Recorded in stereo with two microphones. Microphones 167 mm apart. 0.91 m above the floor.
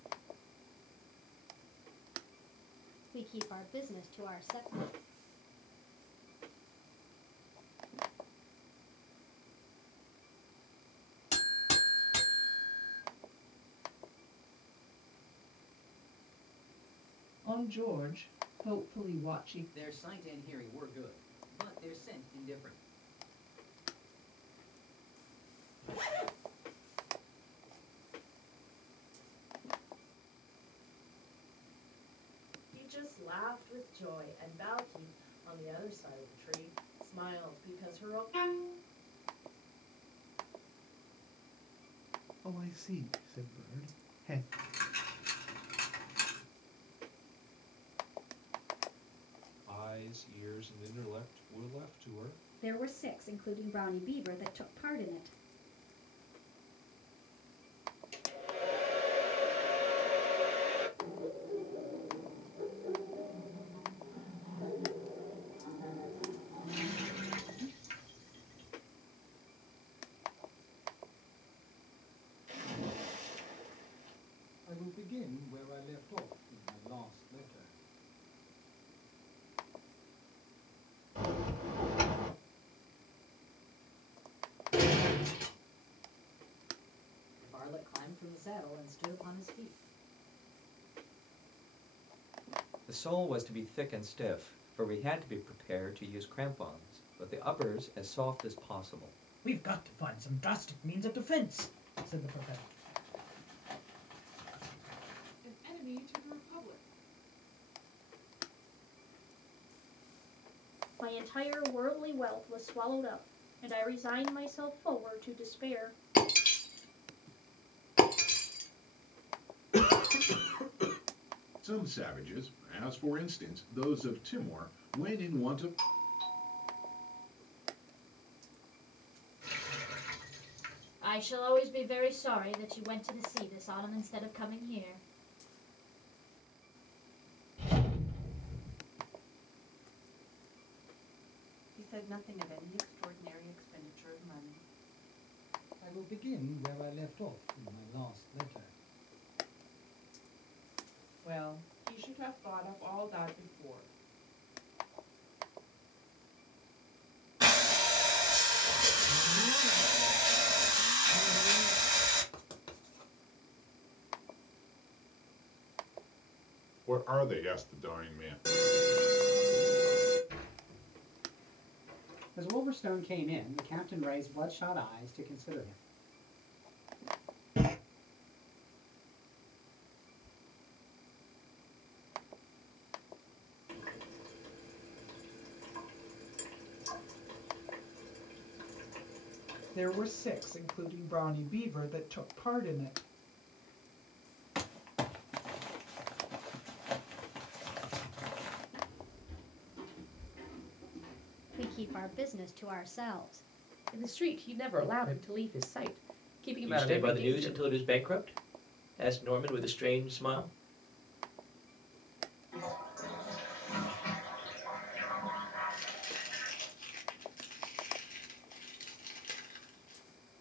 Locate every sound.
3.1 s a woman speaking: 30° left (ahead or behind), 0.6 m
4.7 s a thud: 10° right (ahead or behind), 1.5 m
11.3 s a buzzer: 45° left (ahead or behind), 0.9 m
17.4 s a woman speaking: 60° right (ahead or behind), 1.6 m
19.7 s a man speaking: 5° left (ahead or behind), 0.9 m
25.8 s a zipper: 35° left (ahead or behind), 0.6 m
32.7 s a woman speaking: 65° right (ahead or behind), 1.3 m
38.3 s a violin: 45° left (ahead or behind), 0.6 m
42.4 s a man speaking: 5° right (ahead or behind), 0.5 m
44.5 s a dropped coin: 65° left (ahead or behind), 0.6 m
49.7 s a man speaking: 35° right (ahead or behind), 0.8 m
52.6 s a woman speaking: 70° left (ahead or behind), 0.5 m
58.1 s a hair dryer: 40° right (ahead or behind), 0.7 m
61.0 s laughter: 45° right (ahead or behind), 1.1 m
66.7 s a running tap: 40° right (ahead or behind), 0.9 m
72.5 s a splash: 50° right (ahead or behind), 0.6 m
74.7 s a man speaking: 15° left (ahead or behind), 0.7 m
81.2 s a bell: 45° right (ahead or behind), 1.4 m
84.7 s a gunshot: 55° right (ahead or behind), 1.3 m
87.4 s a man speaking: centre (ahead or behind), 1.2 m
92.9 s a man speaking: 5° right (ahead or behind), 0.6 m
99.5 s a man speaking: 65° left (ahead or behind), 0.7 m
101.6 s crumpling: 5° right (ahead or behind), 1.2 m
105.4 s a woman speaking: 50° right (ahead or behind), 1.5 m
111.0 s a woman speaking: 15° left (ahead or behind), 0.9 m
116.2 s breaking glass: 55° left (ahead or behind), 0.6 m
119.7 s a cough: 45° left (ahead or behind), 0.6 m
121.6 s a man speaking: 5° right (ahead or behind), 1.6 m
125.8 s a doorbell: 25° left (ahead or behind), 0.8 m
129.4 s a running tap: 80° right, 1.0 m
131.0 s a woman speaking: 40° left (ahead or behind), 0.8 m
137.6 s a whoosh: 40° right (ahead or behind), 1.0 m
141.8 s a woman speaking: 10° right (ahead or behind), 1.4 m
145.8 s a man speaking: 60° left (ahead or behind), 0.7 m
151.2 s a woman speaking: 55° right (ahead or behind), 1.3 m
157.4 s breathing: 25° right (ahead or behind), 0.7 m
162.3 s writing: 30° left (ahead or behind), 0.7 m
166.9 s a man speaking: 5° left (ahead or behind), 0.8 m
168.4 s an alarm: 20° left (ahead or behind), 1.3 m
170.3 s a sliding door: 65° right (ahead or behind), 1.2 m
172.4 s a man speaking: 60° right (ahead or behind), 1.5 m
177.6 s a door slam: 55° right (ahead or behind), 0.6 m
180.2 s whispering: 20° right (ahead or behind), 1.0 m
183.7 s a running tap: 45° right (ahead or behind), 1.2 m
189.8 s a woman speaking: 25° left (ahead or behind), 0.9 m
194.6 s crumpling: centre (ahead or behind), 0.7 m
198.7 s footsteps: 40° right (ahead or behind), 1.3 m; by 202.2 s 25° left (ahead or behind), 1.2 m
201.6 s a woman speaking: centre (ahead or behind), 0.5 m
203.9 s a woman speaking: centre (ahead or behind), 0.6 m
206.6 s a man speaking: centre (ahead or behind), 1.0 m
212.5 s a toilet flushing: 15° left (ahead or behind), 0.8 m
215.7 s chopping: 55° left (ahead or behind), 0.6 m